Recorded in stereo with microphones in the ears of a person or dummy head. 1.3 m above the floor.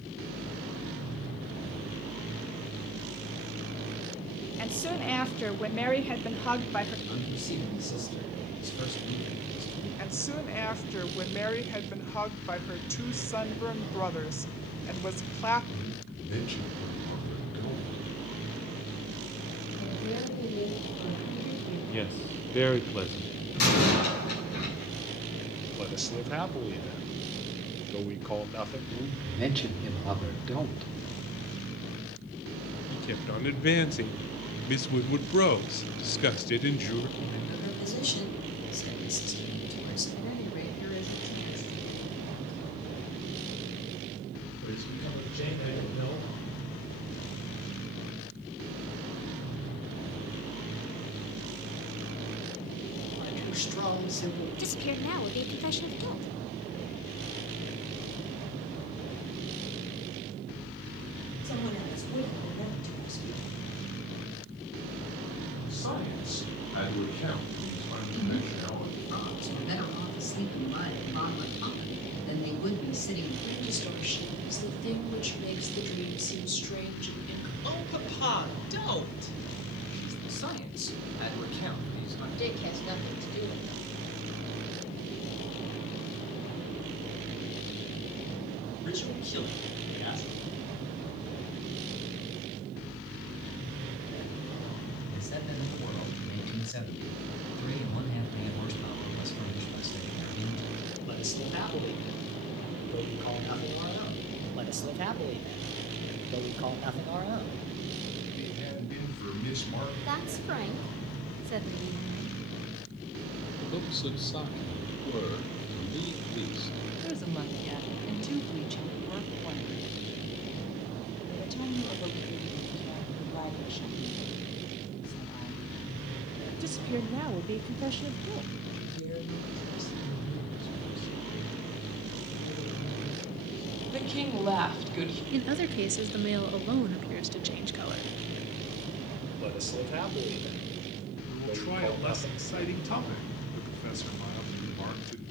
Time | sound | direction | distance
4.6 | a woman speaking | 10° left (ahead or behind) | 0.7 m
7.1 | a man speaking | 75° left (ahead or behind) | 6 m
10.0 | a woman speaking | 15° left (ahead or behind) | 0.7 m
15.7 | a man speaking | 70° left (ahead or behind) | 4 m
19.8 | a woman speaking | 75° left (ahead or behind) | 7 m
21.9 | a man speaking | 10° left (ahead or behind) | 0.6 m
23.5 | a door slam | 85° left | 7 m
25.8 | a man speaking | centre (ahead or behind) | 1.0 m
28.9 | a man speaking | 5° left (ahead or behind) | 3.5 m
32.9 | a man speaking | 55° left (ahead or behind) | 0.7 m
37.2 | a man speaking | 80° left | 5 m
40.2 | a woman speaking | 70° left (ahead or behind) | 1.0 m
44.6 | a man speaking | 70° left (ahead or behind) | 5 m
53.2 | a man speaking | 65° left (ahead or behind) | 3 m
54.6 | a woman speaking | 80° left | 0.7 m
61.4 | a woman speaking | 70° left (ahead or behind) | 5 m
65.7 | a man speaking | 85° left | 3.5 m
68.1 | a woman speaking | 75° left (ahead or behind) | 8 m
73.4 | a woman speaking | 85° left | 4.5 m
77.6 | a woman speaking | 55° left (ahead or behind) | 2 m
80.3 | a man speaking | 85° left | 3 m
82.4 | a woman speaking | 55° left (ahead or behind) | 4.5 m
88.8 | a man speaking | 80° left | 8 m
95.1 | a man speaking | 65° left (ahead or behind) | 6.5 m
101.0 | a man speaking | 80° left | 5 m
104.5 | a man speaking | 40° right (ahead or behind) | 1.2 m
108.4 | a man speaking | 55° left (ahead or behind) | 3.5 m
110.0 | a woman speaking | 50° right (ahead or behind) | 1.5 m
113.6 | a man speaking | 25° left (ahead or behind) | 1.7 m
117.0 | a woman speaking | centre (ahead or behind) | 1.0 m
121.3 | a woman speaking | 30° left (ahead or behind) | 2.0 m
126.6 | a woman speaking | 25° right (ahead or behind) | 0.6 m
128.7 | a woman speaking | 80° left | 6.5 m
133.8 | a woman speaking | centre (ahead or behind) | 4 m
135.3 | a woman speaking | 60° right (ahead or behind) | 0.6 m
139.4 | a man speaking | 40° right (ahead or behind) | 1.9 m
141.3 | a man speaking | 60° left (ahead or behind) | 1.8 m